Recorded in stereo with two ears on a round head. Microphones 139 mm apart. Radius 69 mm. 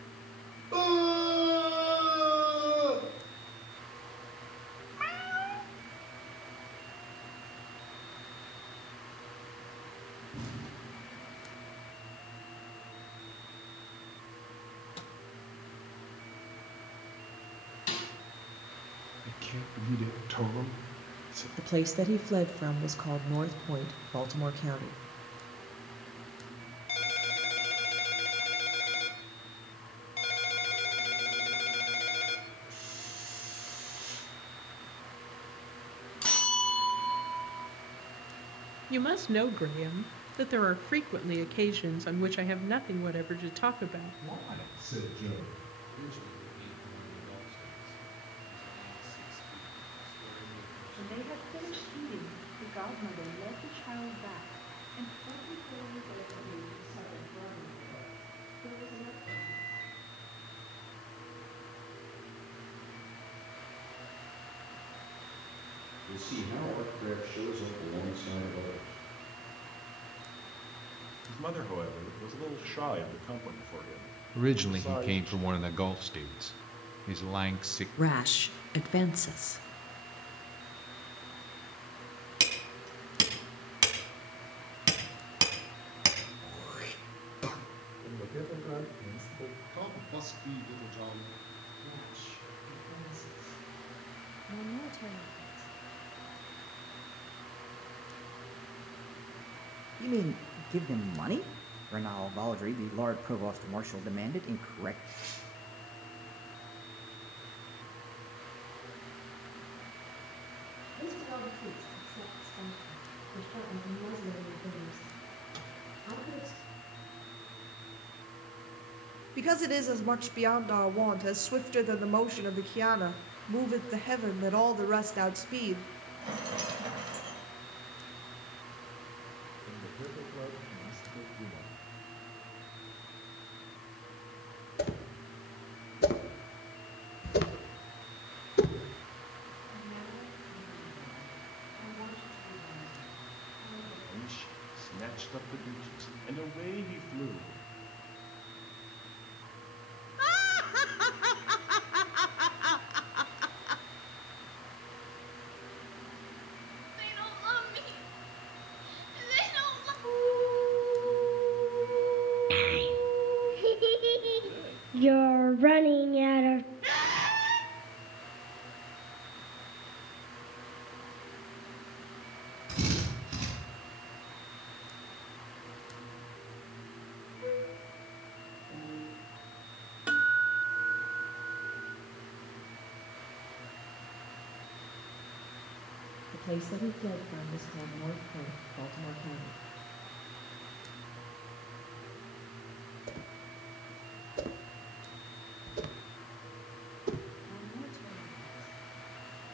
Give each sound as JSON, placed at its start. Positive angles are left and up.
{"t": 0.7, "sound": "a scream", "side_deg": -25, "distance_m": 6.0}
{"t": 5.0, "sound": "a cat meowing", "side_deg": 5, "distance_m": 1.4}
{"t": 10.3, "sound": "an explosion", "side_deg": -25, "distance_m": 2.5}
{"t": 15.0, "sound": "a microwave", "side_deg": 35, "distance_m": 1.2}
{"t": 17.9, "sound": "a snare drum", "side_deg": 55, "distance_m": 5.0}
{"t": 19.2, "sound": "a man speaking", "side_deg": -45, "distance_m": 2.0}
{"t": 21.6, "sound": "a woman speaking", "side_deg": -20, "distance_m": 1.2}
{"t": 26.9, "sound": "a ringtone", "side_deg": 40, "distance_m": 1.6}
{"t": 32.7, "sound": "a hiss", "side_deg": -85, "distance_m": 9.5}
{"t": 36.2, "sound": "a bell", "side_deg": 10, "distance_m": 0.9}
{"t": 38.9, "sound": "a woman speaking", "side_deg": -65, "distance_m": 0.6}
{"t": 44.2, "sound": "a man speaking", "side_deg": -30, "distance_m": 8.5}
{"t": 45.9, "sound": "a man speaking", "side_deg": -75, "distance_m": 4.0}
{"t": 51.0, "sound": "a woman speaking", "side_deg": -10, "distance_m": 2.5}
{"t": 55.2, "sound": "a woman speaking", "side_deg": -30, "distance_m": 8.5}
{"t": 59.3, "sound": "a microwave", "side_deg": -65, "distance_m": 5.0}
{"t": 66.1, "sound": "a man speaking", "side_deg": -50, "distance_m": 3.5}
{"t": 71.3, "sound": "a man speaking", "side_deg": -10, "distance_m": 2.0}
{"t": 74.3, "sound": "a man speaking", "side_deg": -5, "distance_m": 0.8}
{"t": 78.0, "sound": "a woman speaking", "side_deg": 85, "distance_m": 0.7}
{"t": 82.4, "sound": "hammering", "side_deg": -25, "distance_m": 2.5}
{"t": 86.4, "sound": "throat clearing", "side_deg": 5, "distance_m": 1.8}
{"t": 88.0, "sound": "a man speaking", "side_deg": -15, "distance_m": 3.0}
{"t": 89.7, "sound": "a man speaking", "side_deg": -80, "distance_m": 2.5}
{"t": 91.8, "sound": "a woman speaking", "side_deg": -65, "distance_m": 8.0}
{"t": 94.5, "sound": "a woman speaking", "side_deg": 20, "distance_m": 1.6}
{"t": 100.0, "sound": "a man speaking", "side_deg": -15, "distance_m": 0.7}
{"t": 105.1, "sound": "tearing paper", "side_deg": -60, "distance_m": 2.5}
{"t": 111.0, "sound": "a woman speaking", "side_deg": -30, "distance_m": 6.0}
{"t": 115.5, "sound": "a microwave", "side_deg": -30, "distance_m": 2.0}
{"t": 119.4, "sound": "a woman speaking", "side_deg": -60, "distance_m": 1.0}
{"t": 126.2, "sound": "a rattle", "side_deg": -30, "distance_m": 2.5}
{"t": 129.7, "sound": "a man speaking", "side_deg": -25, "distance_m": 1.8}
{"t": 134.8, "sound": "a whoosh", "side_deg": 70, "distance_m": 1.1}
{"t": 139.7, "sound": "a woman speaking", "side_deg": -45, "distance_m": 7.0}
{"t": 144.1, "sound": "a man speaking", "side_deg": 5, "distance_m": 2.5}
{"t": 150.2, "sound": "laughter", "side_deg": 85, "distance_m": 0.6}
{"t": 157.0, "sound": "crying", "side_deg": -85, "distance_m": 1.4}
{"t": 160.0, "sound": "a flute", "side_deg": 15, "distance_m": 6.5}
{"t": 162.5, "sound": "a child speaking", "side_deg": -60, "distance_m": 1.0}
{"t": 166.8, "sound": "a scream", "side_deg": -85, "distance_m": 3.0}
{"t": 172.7, "sound": "a drill", "side_deg": -50, "distance_m": 9.5}
{"t": 177.4, "sound": "a flute", "side_deg": -45, "distance_m": 9.5}
{"t": 178.7, "sound": "a piano", "side_deg": -60, "distance_m": 5.5}
{"t": 180.1, "sound": "a guitar", "side_deg": -10, "distance_m": 1.1}
{"t": 186.3, "sound": "a woman speaking", "side_deg": 30, "distance_m": 1.6}
{"t": 193.1, "sound": "a whoosh", "side_deg": -55, "distance_m": 1.0}
{"t": 197.5, "sound": "a woman speaking", "side_deg": 20, "distance_m": 3.0}